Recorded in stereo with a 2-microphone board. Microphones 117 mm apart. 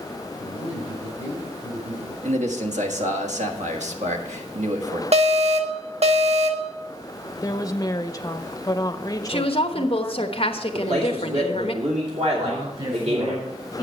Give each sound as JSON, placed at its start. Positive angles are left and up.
{"t": 0.4, "sound": "a man speaking", "side_deg": -65, "distance_m": 6.5}
{"t": 2.2, "sound": "a man speaking", "side_deg": -80, "distance_m": 1.5}
{"t": 5.1, "sound": "an alarm", "side_deg": -60, "distance_m": 1.1}
{"t": 7.4, "sound": "a woman speaking", "side_deg": 30, "distance_m": 0.6}
{"t": 9.3, "sound": "a woman speaking", "side_deg": 50, "distance_m": 1.0}
{"t": 10.7, "sound": "a man speaking", "side_deg": -70, "distance_m": 2.5}
{"t": 12.4, "sound": "a man speaking", "side_deg": -45, "distance_m": 6.0}